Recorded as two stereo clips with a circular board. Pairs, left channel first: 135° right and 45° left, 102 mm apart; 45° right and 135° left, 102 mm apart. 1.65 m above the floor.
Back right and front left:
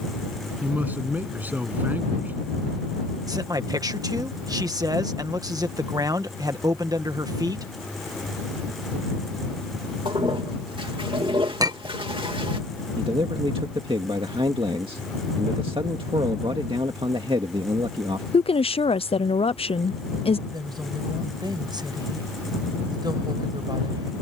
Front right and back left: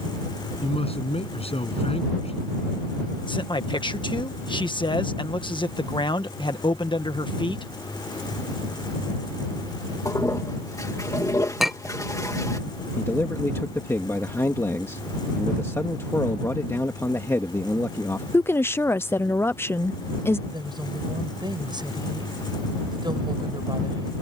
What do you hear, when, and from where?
0.6 s a man speaking: 30° right
3.3 s a man speaking: 5° right
10.1 s a toilet flushing: 10° left
11.6 s a clink: 50° left
13.0 s a man speaking: 15° left
18.3 s a woman speaking: 110° right
20.5 s a woman speaking: 90° left